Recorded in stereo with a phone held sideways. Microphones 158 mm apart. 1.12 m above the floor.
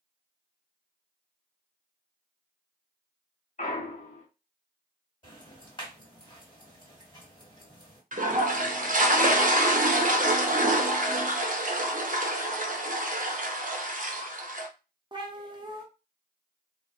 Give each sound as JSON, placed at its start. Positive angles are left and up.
{"t": 3.6, "sound": "a clunk", "side_deg": 50, "distance_m": 0.8}
{"t": 5.2, "sound": "ticking", "side_deg": 30, "distance_m": 1.2}
{"t": 8.1, "sound": "a toilet flushing", "side_deg": -55, "distance_m": 0.6}
{"t": 15.1, "sound": "a cat meowing", "side_deg": -30, "distance_m": 0.6}